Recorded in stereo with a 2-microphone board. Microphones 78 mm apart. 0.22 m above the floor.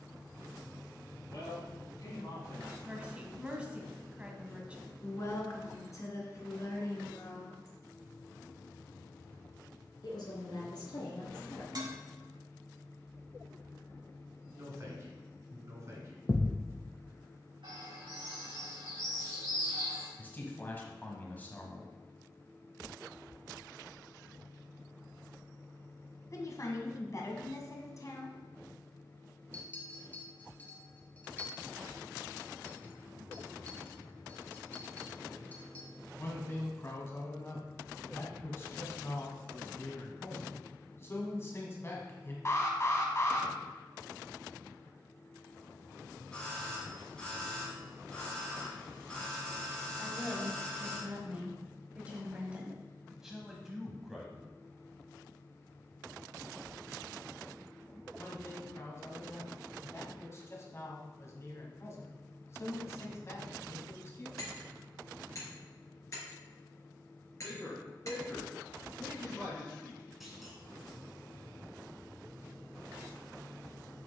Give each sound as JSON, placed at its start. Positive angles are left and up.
{"t": 1.3, "sound": "a man speaking", "side_deg": 60, "distance_m": 3.5}
{"t": 2.8, "sound": "a woman speaking", "side_deg": -15, "distance_m": 1.3}
{"t": 5.0, "sound": "a woman speaking", "side_deg": 45, "distance_m": 2.5}
{"t": 10.0, "sound": "a woman speaking", "side_deg": 60, "distance_m": 3.0}
{"t": 11.8, "sound": "dishes clattering", "side_deg": -50, "distance_m": 1.0}
{"t": 14.5, "sound": "a man speaking", "side_deg": -40, "distance_m": 2.5}
{"t": 16.3, "sound": "a thud", "side_deg": 55, "distance_m": 1.0}
{"t": 17.6, "sound": "a bird", "side_deg": -85, "distance_m": 3.5}
{"t": 20.2, "sound": "a man speaking", "side_deg": 25, "distance_m": 1.4}
{"t": 26.3, "sound": "a woman speaking", "side_deg": 45, "distance_m": 1.5}
{"t": 29.5, "sound": "a clink", "side_deg": 20, "distance_m": 3.0}
{"t": 36.2, "sound": "a man speaking", "side_deg": 35, "distance_m": 1.8}
{"t": 42.5, "sound": "an alarm", "side_deg": 35, "distance_m": 1.4}
{"t": 46.3, "sound": "a doorbell", "side_deg": 10, "distance_m": 3.0}
{"t": 50.0, "sound": "a woman speaking", "side_deg": -15, "distance_m": 1.7}
{"t": 53.1, "sound": "a man speaking", "side_deg": -5, "distance_m": 1.0}
{"t": 58.2, "sound": "a man speaking", "side_deg": 40, "distance_m": 1.8}
{"t": 64.4, "sound": "hammering", "side_deg": 40, "distance_m": 3.0}
{"t": 67.4, "sound": "a man speaking", "side_deg": 10, "distance_m": 2.0}
{"t": 70.2, "sound": "a clunk", "side_deg": 0, "distance_m": 2.0}